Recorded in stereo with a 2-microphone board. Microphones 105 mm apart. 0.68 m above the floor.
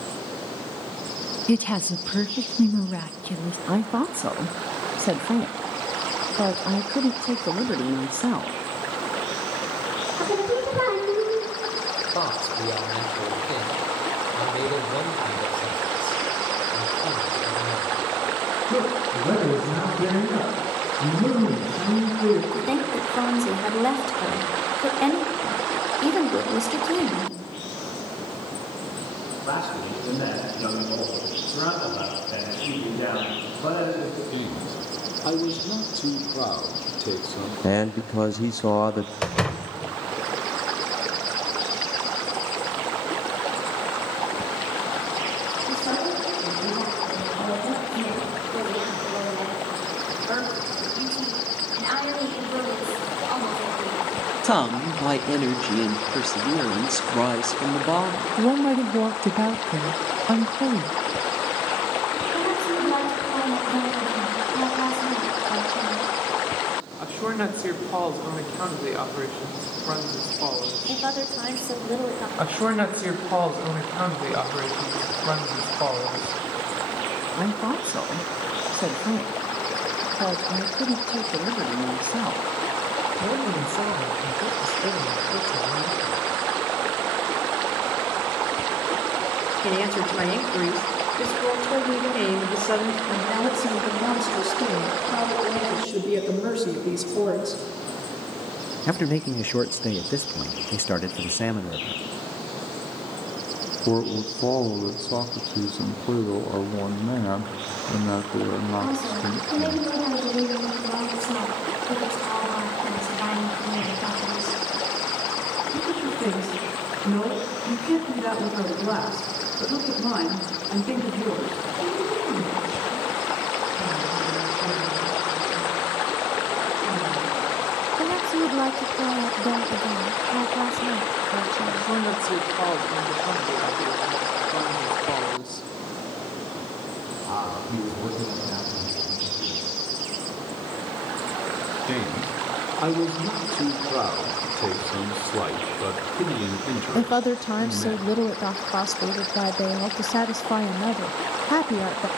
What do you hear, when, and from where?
1.5 s a woman speaking: 15° left (ahead or behind), 0.5 m
3.7 s a woman speaking: 20° right (ahead or behind), 0.7 m
10.2 s singing: 30° right (ahead or behind), 1.9 m
12.2 s a man speaking: 55° left (ahead or behind), 3 m
18.7 s a man speaking: centre (ahead or behind), 7 m
22.5 s a woman speaking: centre (ahead or behind), 2 m
29.4 s a man speaking: 50° left (ahead or behind), 8.5 m
34.3 s a man speaking: 65° left (ahead or behind), 1.6 m
37.6 s a man speaking: 35° left (ahead or behind), 0.6 m
39.2 s a door slam: 5° left (ahead or behind), 1.7 m
45.7 s a woman speaking: 65° left (ahead or behind), 6 m
48.5 s a woman speaking: 40° right (ahead or behind), 6.5 m
54.4 s a woman speaking: 5° left (ahead or behind), 1.5 m
58.4 s a woman speaking: 20° right (ahead or behind), 0.8 m
62.3 s a woman speaking: 40° left (ahead or behind), 5 m
67.0 s a woman speaking: 15° right (ahead or behind), 2.5 m
70.9 s a woman speaking: 20° right (ahead or behind), 1.9 m
72.4 s a woman speaking: 15° right (ahead or behind), 3 m
77.3 s a woman speaking: 15° right (ahead or behind), 1.2 m
83.2 s a woman speaking: 75° right (ahead or behind), 2 m
89.6 s a woman speaking: 10° left (ahead or behind), 2 m
93.1 s a woman speaking: centre (ahead or behind), 8.5 m
98.9 s a man speaking: 20° left (ahead or behind), 0.6 m
103.9 s a man speaking: 45° left (ahead or behind), 1.3 m
108.8 s a woman speaking: 10° left (ahead or behind), 7.5 m
115.7 s a woman speaking: 5° left (ahead or behind), 6 m
121.7 s a woman speaking: centre (ahead or behind), 8.5 m
128.0 s a woman speaking: 35° right (ahead or behind), 0.5 m
131.7 s a woman speaking: 50° left (ahead or behind), 1.6 m
137.3 s a man speaking: 40° right (ahead or behind), 6.5 m
141.9 s a man speaking: 15° right (ahead or behind), 2.5 m
146.9 s a woman speaking: 35° left (ahead or behind), 0.7 m